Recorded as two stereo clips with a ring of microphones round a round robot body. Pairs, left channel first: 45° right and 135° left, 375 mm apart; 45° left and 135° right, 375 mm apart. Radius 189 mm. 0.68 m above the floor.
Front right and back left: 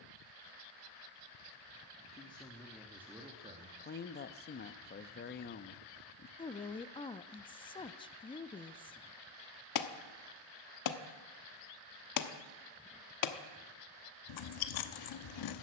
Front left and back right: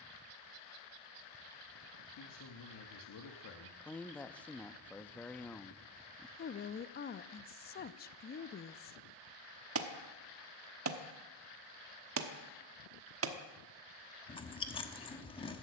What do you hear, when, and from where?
2.1 s a man speaking: 25° left, 1.5 m; by 3.7 s 75° left, 1.6 m
3.8 s a man speaking: 35° right, 0.6 m
6.4 s a woman speaking: 15° left, 0.5 m
9.8 s an alarm: 80° right, 1.1 m
14.3 s chewing: 30° right, 1.0 m